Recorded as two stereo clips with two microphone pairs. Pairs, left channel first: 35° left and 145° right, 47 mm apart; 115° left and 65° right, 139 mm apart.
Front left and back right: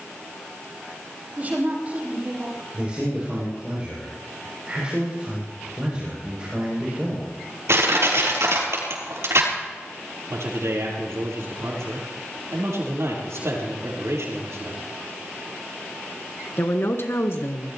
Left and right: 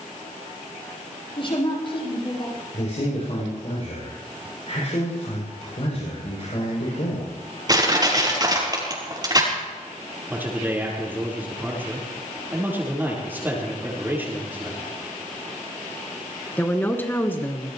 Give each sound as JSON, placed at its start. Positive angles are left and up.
{"t": 1.4, "sound": "a woman speaking", "azimuth_deg": 165, "distance_m": 8.0}
{"t": 2.7, "sound": "a man speaking", "azimuth_deg": 150, "distance_m": 9.0}
{"t": 7.7, "sound": "crushing", "azimuth_deg": -125, "distance_m": 5.0}
{"t": 10.3, "sound": "a man speaking", "azimuth_deg": -145, "distance_m": 5.5}
{"t": 16.6, "sound": "a woman speaking", "azimuth_deg": 40, "distance_m": 2.5}